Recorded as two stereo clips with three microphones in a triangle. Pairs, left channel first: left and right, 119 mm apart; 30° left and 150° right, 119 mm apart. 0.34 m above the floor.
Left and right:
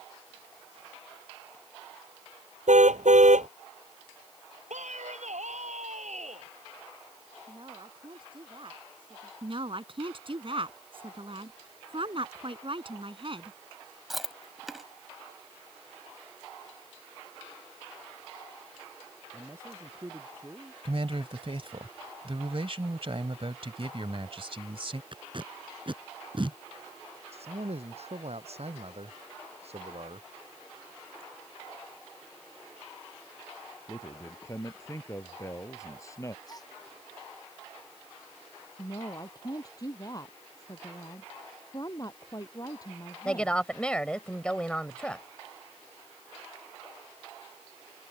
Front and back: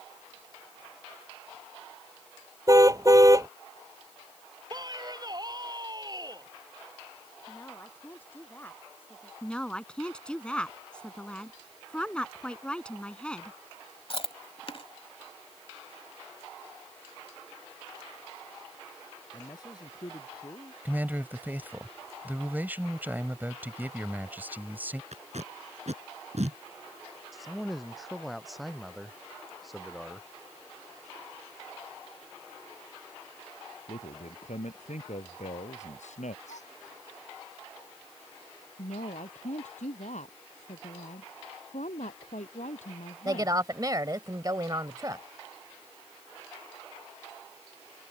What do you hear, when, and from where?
2.7 s a car horn: 90° right
4.7 s a man speaking: 95° right
7.5 s a woman speaking: 45° right
9.4 s a woman speaking: 50° right
14.1 s chewing: straight ahead
19.3 s a man speaking: 25° right
20.9 s a man speaking: 80° right
25.1 s tape being pulled: 135° right
27.3 s a man speaking: 60° right
33.9 s a man speaking: 25° left
36.5 s a gasp: 35° left
38.8 s a woman speaking: 30° left
43.2 s a woman speaking: 170° left